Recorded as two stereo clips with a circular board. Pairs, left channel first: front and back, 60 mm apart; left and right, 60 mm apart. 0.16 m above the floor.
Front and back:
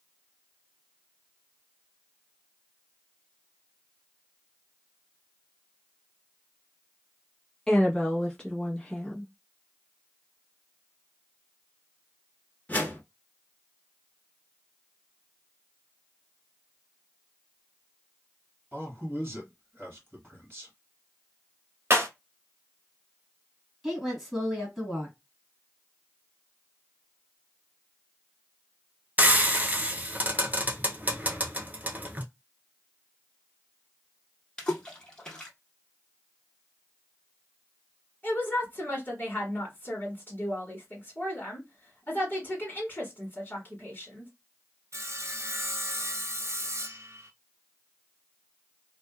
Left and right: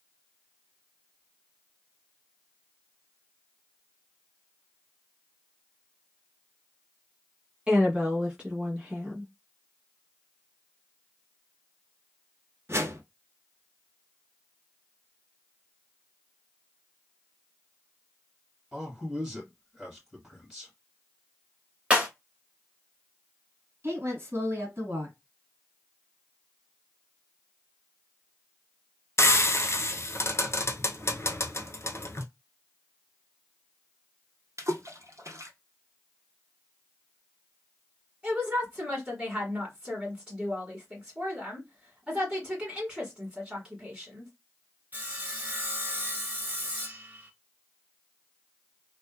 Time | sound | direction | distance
7.7 | a woman speaking | 50° right | 1.1 m
12.7 | a whoosh | 60° right | 0.9 m
18.7 | a man speaking | 170° right | 1.8 m
21.9 | breaking glass | 160° right | 1.2 m
23.8 | a woman speaking | 95° right | 2 m
29.2 | frying | 125° left | 0.7 m
34.6 | a splash | 75° right | 0.9 m
38.2 | a woman speaking | 25° right | 1.4 m
44.9 | sawing | 150° right | 1.0 m